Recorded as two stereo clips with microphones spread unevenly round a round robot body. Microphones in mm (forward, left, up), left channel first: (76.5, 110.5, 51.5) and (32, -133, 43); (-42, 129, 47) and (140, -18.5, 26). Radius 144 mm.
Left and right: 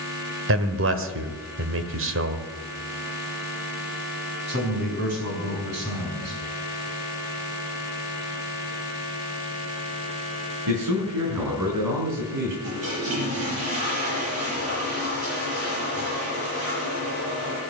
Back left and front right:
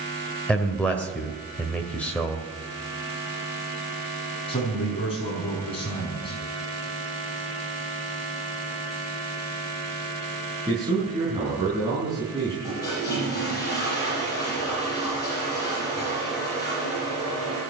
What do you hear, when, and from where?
0.5 s a man speaking: 130° right, 1.7 m
4.5 s a man speaking: 150° right, 5.5 m
10.7 s a man speaking: 115° right, 5 m
12.6 s a toilet flushing: 140° right, 6.5 m